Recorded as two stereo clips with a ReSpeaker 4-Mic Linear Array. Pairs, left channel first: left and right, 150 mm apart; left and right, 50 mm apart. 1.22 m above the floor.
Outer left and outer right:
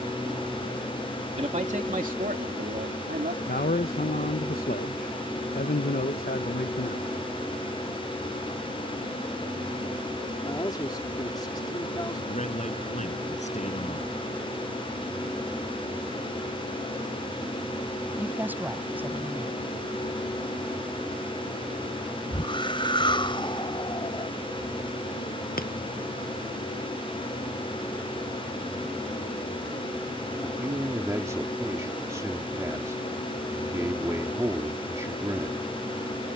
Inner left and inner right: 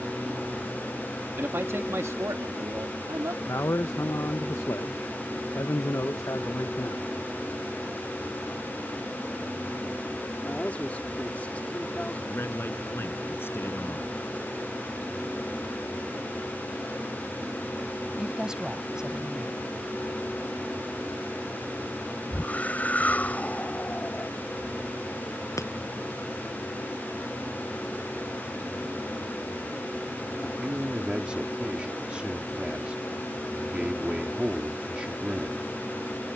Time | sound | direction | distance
1.4 | a man speaking | 45° right (ahead or behind) | ?
3.5 | a man speaking | 80° left | ?
10.4 | a man speaking | 30° left (ahead or behind) | ?
12.3 | a man speaking | 50° left (ahead or behind) | ?
18.2 | a woman speaking | 15° right (ahead or behind) | ?
22.3 | a whoosh | 35° left (ahead or behind) | ?
25.6 | breaking glass | 80° left | ?
30.3 | a man speaking | 20° right (ahead or behind) | ?